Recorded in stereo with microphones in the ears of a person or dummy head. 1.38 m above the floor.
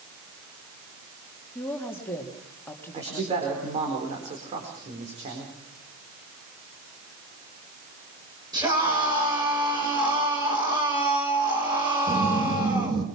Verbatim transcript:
Who has been up to the Actually, better if Mama were not so cross with me, Miss Janet.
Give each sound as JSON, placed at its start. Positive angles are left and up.
{"t": 1.6, "sound": "a woman speaking", "side_deg": 10, "distance_m": 2.5}
{"t": 2.9, "sound": "a man speaking", "side_deg": -40, "distance_m": 4.0}
{"t": 8.5, "sound": "a scream", "side_deg": -25, "distance_m": 7.0}
{"t": 12.1, "sound": "a phone buzzing", "side_deg": -30, "distance_m": 3.5}